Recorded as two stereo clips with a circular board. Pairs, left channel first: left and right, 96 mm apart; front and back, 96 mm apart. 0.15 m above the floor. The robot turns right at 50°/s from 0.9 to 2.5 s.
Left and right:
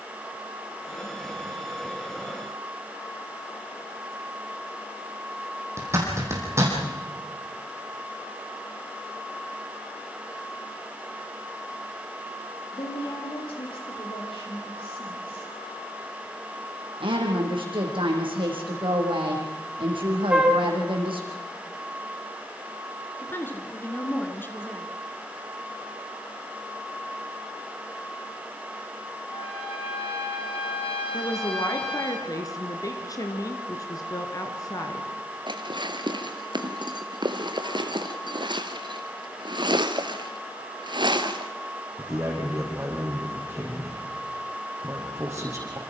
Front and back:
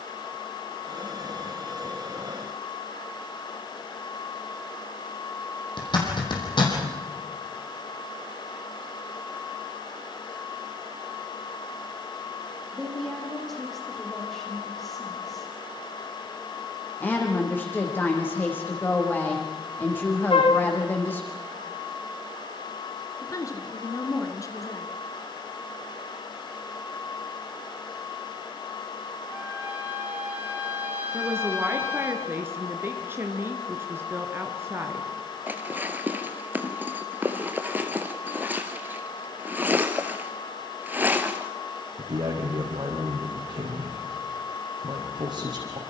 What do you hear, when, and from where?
5.8 s a zipper: 30° right, 5 m
12.7 s a woman speaking: 85° left, 7.5 m
17.0 s a woman speaking: 70° right, 5.5 m
20.3 s a flute: 10° right, 4.5 m
23.2 s a woman speaking: 35° left, 2 m
29.3 s a trumpet: 110° left, 3.5 m
31.1 s a woman speaking: 125° left, 2.5 m
35.5 s dishes clattering: 115° right, 1.6 m
42.0 s a man speaking: 155° right, 5 m